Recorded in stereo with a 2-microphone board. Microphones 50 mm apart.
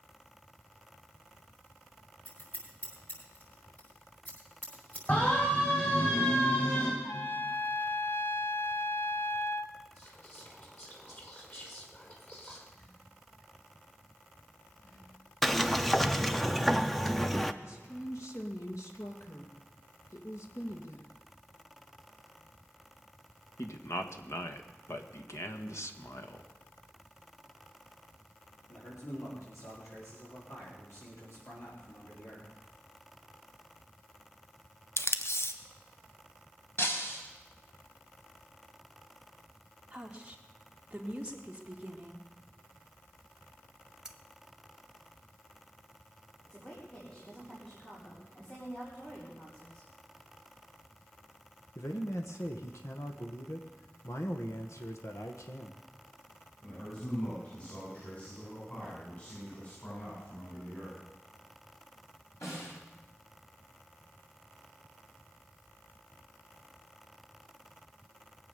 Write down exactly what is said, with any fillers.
He did not deny it, but began to smile. The herdsman looked and saw the traces of a fire which seemed to have sprung up from under the earth. Hush, the music is beginning. It's a great pity she doesn't come to Chicago and sing in the auditorium concerts. If any man say he cannot believe it, my only answer is that I can. And the herdsman looked and saw the traces of a fire which seemed to have sprung up from under the earth.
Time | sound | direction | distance
2.2 | scissors | 35° left (ahead or behind) | 7.5 m
5.1 | a siren | 25° left (ahead or behind) | 10 m
7.0 | a trumpet | 40° left (ahead or behind) | 0.7 m
10.0 | whispering | 40° left (ahead or behind) | 5 m
12.7 | a squeak | 50° left (ahead or behind) | 9 m
15.4 | a sliding door | centre (ahead or behind) | 0.6 m
17.6 | a woman speaking | 70° left (ahead or behind) | 2.5 m
23.6 | a man speaking | 65° left (ahead or behind) | 1.6 m
28.7 | a man speaking | 70° left (ahead or behind) | 4.5 m
35.0 | tape being pulled | 60° left (ahead or behind) | 1.0 m
36.8 | breaking glass | 55° left (ahead or behind) | 2.5 m
39.9 | a woman speaking | 25° right (ahead or behind) | 2.5 m
44.0 | cutlery clinking | 10° right (ahead or behind) | 1.0 m
46.5 | a woman speaking | 25° left (ahead or behind) | 4 m
51.8 | a man speaking | 70° left (ahead or behind) | 1.4 m
56.6 | a man speaking | 35° left (ahead or behind) | 8 m
62.4 | a snare drum | 55° left (ahead or behind) | 9.5 m